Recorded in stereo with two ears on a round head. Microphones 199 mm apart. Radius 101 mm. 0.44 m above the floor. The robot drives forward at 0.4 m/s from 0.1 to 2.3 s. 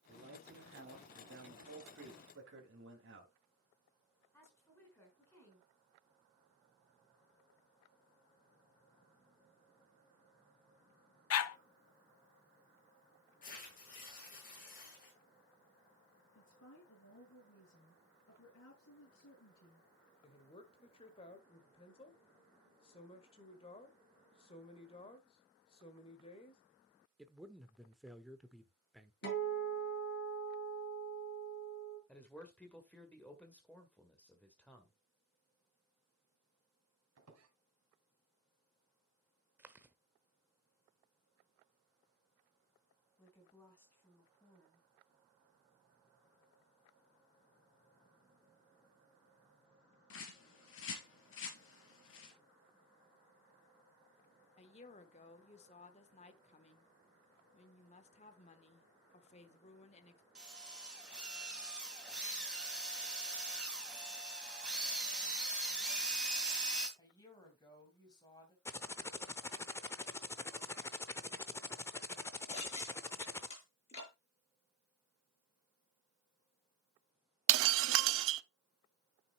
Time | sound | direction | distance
0.1 | a man speaking | 45° right (ahead or behind) | 3 m
4.3 | a woman speaking | 10° left (ahead or behind) | 4.5 m
11.3 | a dog barking | 65° left (ahead or behind) | 0.5 m
13.4 | tearing paper | 35° left (ahead or behind) | 6.5 m
16.4 | a woman speaking | 65° left (ahead or behind) | 5.5 m
20.2 | a woman speaking | 25° left (ahead or behind) | 1.7 m
27.2 | a man speaking | centre (ahead or behind) | 0.8 m
29.2 | a guitar | 50° left (ahead or behind) | 4 m
32.1 | a man speaking | 5° left (ahead or behind) | 1.9 m
37.2 | a squeak | 75° right (ahead or behind) | 2 m
39.6 | chewing | 10° right (ahead or behind) | 0.8 m
43.2 | a woman speaking | 10° left (ahead or behind) | 3.5 m
50.1 | a bird | 60° left (ahead or behind) | 3 m
54.6 | a woman speaking | 30° left (ahead or behind) | 0.8 m
60.4 | a drill | 5° right (ahead or behind) | 3 m
67.0 | a woman speaking | 20° left (ahead or behind) | 2.5 m
68.7 | typing on a keyboard | 10° left (ahead or behind) | 0.6 m
72.5 | crushing | 25° left (ahead or behind) | 6 m
77.5 | breaking glass | 65° right (ahead or behind) | 0.5 m